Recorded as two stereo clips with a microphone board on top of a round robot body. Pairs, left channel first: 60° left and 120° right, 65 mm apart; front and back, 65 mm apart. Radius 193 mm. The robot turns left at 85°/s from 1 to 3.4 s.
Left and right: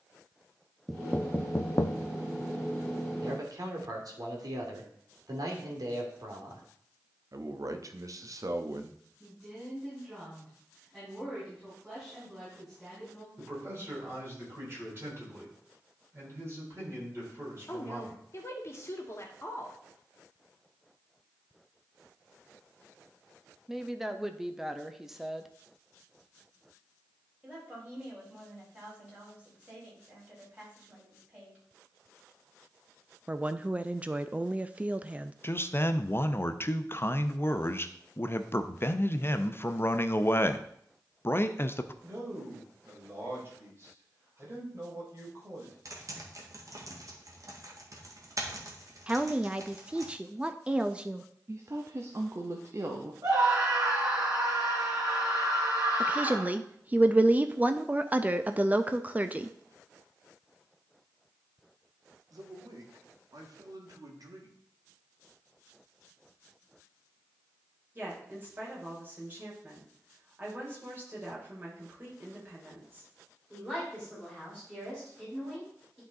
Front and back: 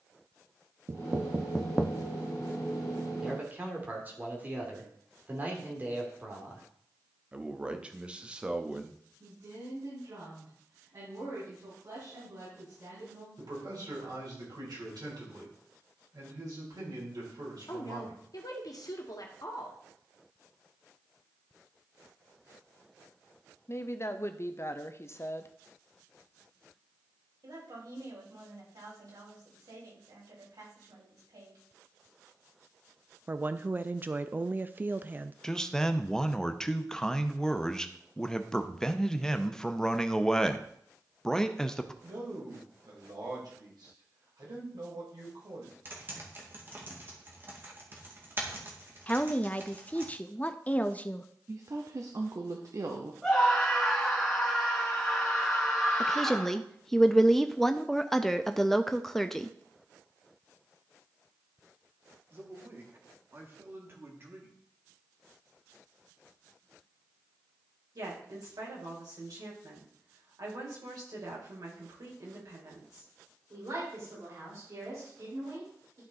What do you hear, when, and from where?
0.9 s knocking: 145° left, 0.7 m; by 2.1 s 55° left, 0.7 m
3.2 s a man speaking: 105° right, 2.5 m; by 6.7 s 120° right, 2.5 m
7.3 s a man speaking: 110° right, 1.1 m
9.2 s a woman speaking: 155° left, 5 m
13.4 s a man speaking: 175° right, 5 m
17.7 s a woman speaking: 15° left, 1.9 m
23.7 s a woman speaking: 35° right, 0.8 m
27.4 s a woman speaking: 175° left, 4 m
33.3 s a woman speaking: 165° right, 0.6 m
35.4 s a man speaking: 75° left, 0.8 m
42.0 s a man speaking: 170° right, 3 m
45.9 s typing on a keyboard: 130° right, 2 m
49.1 s a woman speaking: 55° right, 0.6 m
51.5 s a woman speaking: 155° right, 1.0 m
53.2 s a scream: 80° right, 1.9 m
56.0 s a woman speaking: 80° right, 0.7 m
62.3 s a man speaking: 130° right, 2 m
68.0 s a woman speaking: straight behind, 3.5 m
73.5 s a woman speaking: 165° left, 4.5 m